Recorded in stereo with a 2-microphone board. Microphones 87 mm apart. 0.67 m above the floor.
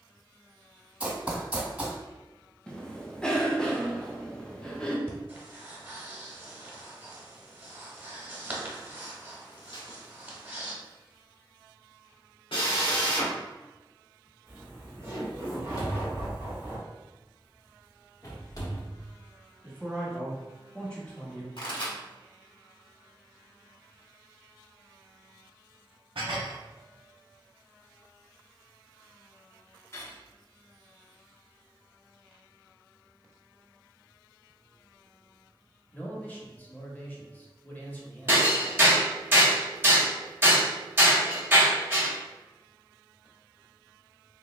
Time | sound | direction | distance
1.0 | running footsteps | 15° right (ahead or behind) | 1.3 m
2.7 | a cough | 10° left (ahead or behind) | 0.5 m
5.1 | breathing | 25° right (ahead or behind) | 1.0 m
9.7 | a snare drum | 70° left (ahead or behind) | 0.9 m
12.5 | a drill | 80° left | 0.9 m
14.5 | laughter | 30° right (ahead or behind) | 1.8 m
15.8 | a cupboard door | 45° left (ahead or behind) | 0.8 m
19.6 | a man speaking | 10° left (ahead or behind) | 1.1 m
21.6 | a pop | 80° left | 1.7 m
26.1 | dishes clattering | 80° right | 0.9 m
29.9 | cutlery clinking | 35° left (ahead or behind) | 1.2 m
35.9 | a man speaking | 20° left (ahead or behind) | 0.9 m
38.3 | hammering | 25° right (ahead or behind) | 1.2 m